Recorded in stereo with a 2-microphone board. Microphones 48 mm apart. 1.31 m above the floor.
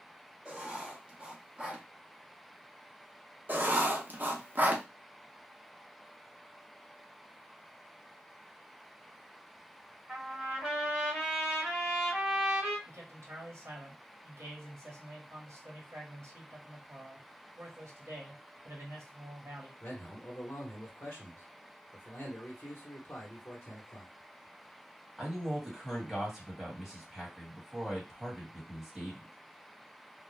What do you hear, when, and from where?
0.5 s writing: 20° right (ahead or behind), 0.8 m
3.5 s writing: 40° right (ahead or behind), 0.6 m
10.1 s a trumpet: 10° right (ahead or behind), 1.4 m
12.9 s a man speaking: 85° right, 0.9 m
19.8 s a man speaking: 35° left (ahead or behind), 1.0 m
25.2 s a man speaking: 5° right (ahead or behind), 1.5 m